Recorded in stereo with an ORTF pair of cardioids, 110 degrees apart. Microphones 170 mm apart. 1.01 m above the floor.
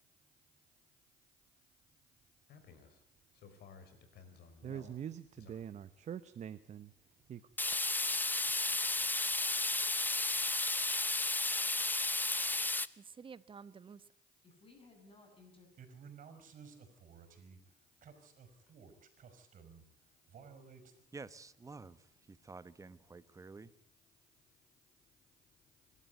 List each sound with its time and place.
2.5 s a man speaking: 70° left, 5 m
4.6 s a man speaking: 45° right, 0.8 m
7.6 s frying: 10° left, 0.7 m
13.0 s a woman speaking: 30° right, 1.0 m
14.4 s a woman speaking: 30° left, 8 m
15.8 s a man speaking: 50° right, 5.5 m
21.1 s a man speaking: 20° right, 1.1 m